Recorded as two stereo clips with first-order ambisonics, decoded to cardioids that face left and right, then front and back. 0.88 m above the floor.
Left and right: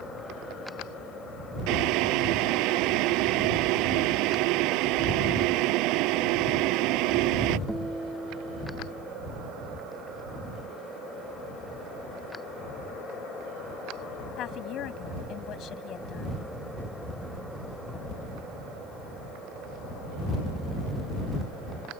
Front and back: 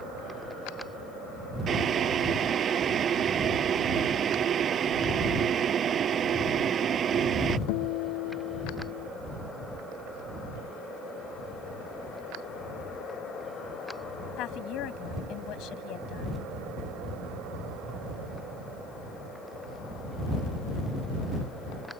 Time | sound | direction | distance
1.7 | boiling | 120° right | ?
7.7 | a guitar | 10° right | ?
14.4 | a woman speaking | 40° left | ?